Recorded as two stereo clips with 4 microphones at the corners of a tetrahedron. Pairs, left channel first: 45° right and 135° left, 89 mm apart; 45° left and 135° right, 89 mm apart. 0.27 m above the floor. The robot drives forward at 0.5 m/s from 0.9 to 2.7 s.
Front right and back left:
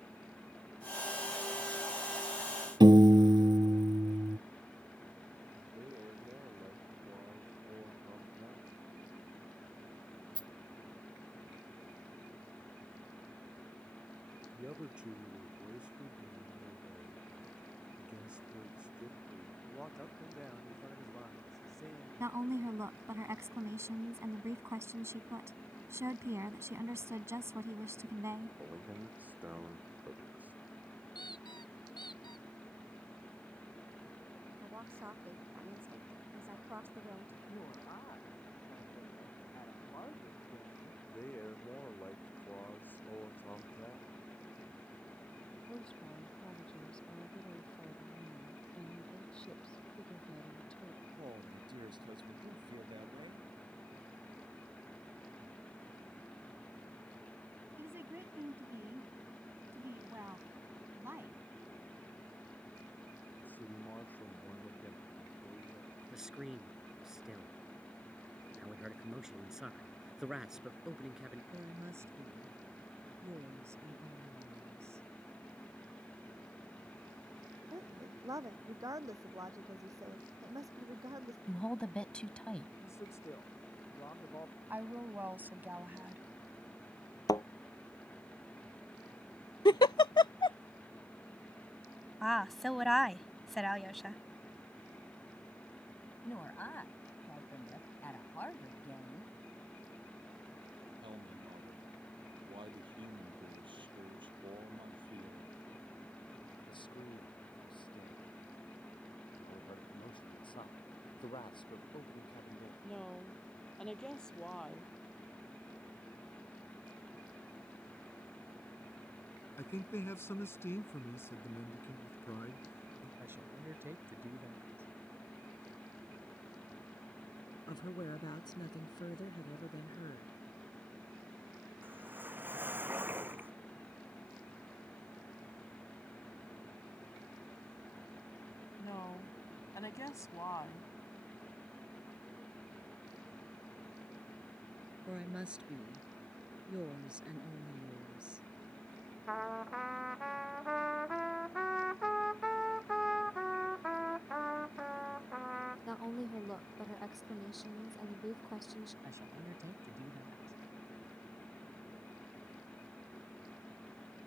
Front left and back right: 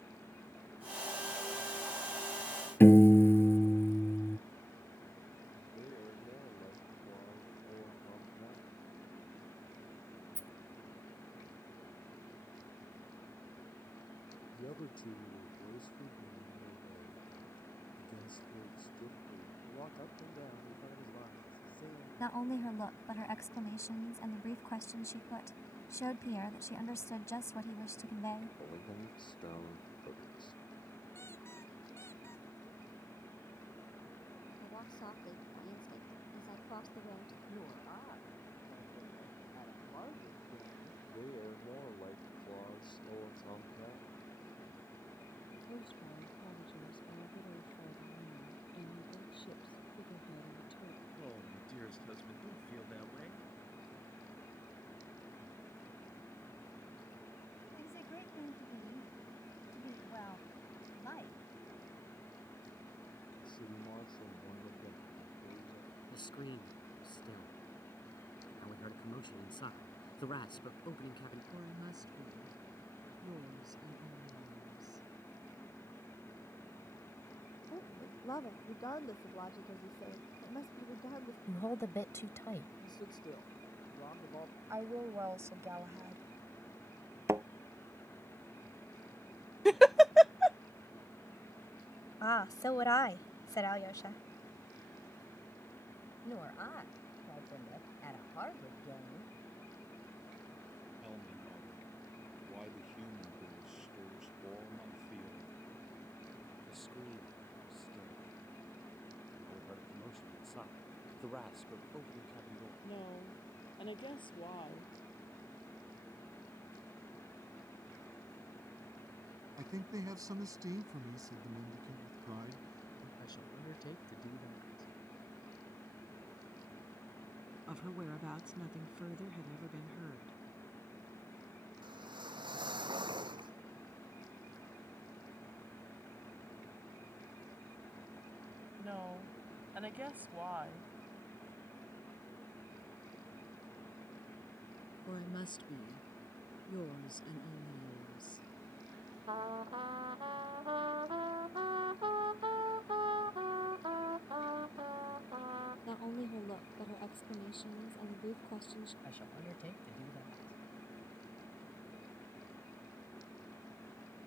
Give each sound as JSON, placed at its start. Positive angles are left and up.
{"t": 2.8, "sound": "a piano", "azimuth_deg": 110}
{"t": 5.6, "sound": "a man speaking", "azimuth_deg": 80}
{"t": 10.3, "sound": "a rattle", "azimuth_deg": 160}
{"t": 14.5, "sound": "a man speaking", "azimuth_deg": 60}
{"t": 19.6, "sound": "a man speaking", "azimuth_deg": 45}
{"t": 22.2, "sound": "a woman speaking", "azimuth_deg": 90}
{"t": 28.6, "sound": "a man speaking", "azimuth_deg": 65}
{"t": 31.1, "sound": "a squeak", "azimuth_deg": -15}
{"t": 34.6, "sound": "a woman speaking", "azimuth_deg": 70}
{"t": 37.5, "sound": "a woman speaking", "azimuth_deg": 5}
{"t": 41.0, "sound": "a man speaking", "azimuth_deg": 25}
{"t": 45.5, "sound": "a woman speaking", "azimuth_deg": 35}
{"t": 51.2, "sound": "a man speaking", "azimuth_deg": 125}
{"t": 57.8, "sound": "a woman speaking", "azimuth_deg": 85}
{"t": 63.4, "sound": "a man speaking", "azimuth_deg": 25}
{"t": 66.1, "sound": "a man speaking", "azimuth_deg": 55}
{"t": 71.5, "sound": "a woman speaking", "azimuth_deg": -170}
{"t": 77.7, "sound": "a woman speaking", "azimuth_deg": 90}
{"t": 81.5, "sound": "a woman speaking", "azimuth_deg": 25}
{"t": 82.8, "sound": "a man speaking", "azimuth_deg": 15}
{"t": 84.7, "sound": "a woman speaking", "azimuth_deg": -170}
{"t": 87.3, "sound": "a thud", "azimuth_deg": -80}
{"t": 89.7, "sound": "a giggle", "azimuth_deg": -45}
{"t": 92.2, "sound": "a woman speaking", "azimuth_deg": 45}
{"t": 96.2, "sound": "a woman speaking", "azimuth_deg": 10}
{"t": 101.0, "sound": "a man speaking", "azimuth_deg": 140}
{"t": 106.7, "sound": "a man speaking", "azimuth_deg": -45}
{"t": 112.8, "sound": "a woman speaking", "azimuth_deg": 35}
{"t": 119.6, "sound": "a man speaking", "azimuth_deg": -100}
{"t": 123.2, "sound": "a man speaking", "azimuth_deg": 75}
{"t": 127.7, "sound": "a woman speaking", "azimuth_deg": -55}
{"t": 131.8, "sound": "a whoosh", "azimuth_deg": -155}
{"t": 138.8, "sound": "a woman speaking", "azimuth_deg": -75}
{"t": 145.1, "sound": "a woman speaking", "azimuth_deg": 60}
{"t": 149.3, "sound": "a trumpet", "azimuth_deg": -135}
{"t": 155.9, "sound": "a woman speaking", "azimuth_deg": 45}
{"t": 159.0, "sound": "a man speaking", "azimuth_deg": 110}